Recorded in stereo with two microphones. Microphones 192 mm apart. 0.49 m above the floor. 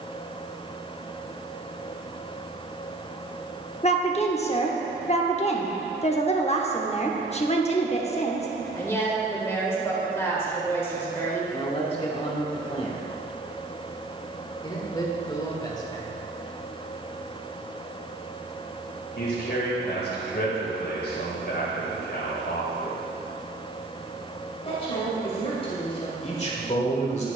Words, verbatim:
Rap again, sir. Rap again. There's a little lass in there. She went in a bit since. And yet, when Mary spoke at last, her voice was sturdy. Now let's get on with the plan. In with the little best man. He's carried past a dreadful place on the back of the cow awkward. That child is not to be so. Each bone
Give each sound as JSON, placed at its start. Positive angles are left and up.
{"t": 3.8, "sound": "a woman speaking", "side_deg": 35, "distance_m": 0.8}
{"t": 8.8, "sound": "a woman speaking", "side_deg": 15, "distance_m": 1.7}
{"t": 11.5, "sound": "a man speaking", "side_deg": 30, "distance_m": 1.3}
{"t": 14.6, "sound": "a man speaking", "side_deg": 20, "distance_m": 1.2}
{"t": 19.1, "sound": "a man speaking", "side_deg": 60, "distance_m": 2.5}
{"t": 24.6, "sound": "a woman speaking", "side_deg": 30, "distance_m": 1.9}
{"t": 26.2, "sound": "a man speaking", "side_deg": 35, "distance_m": 1.6}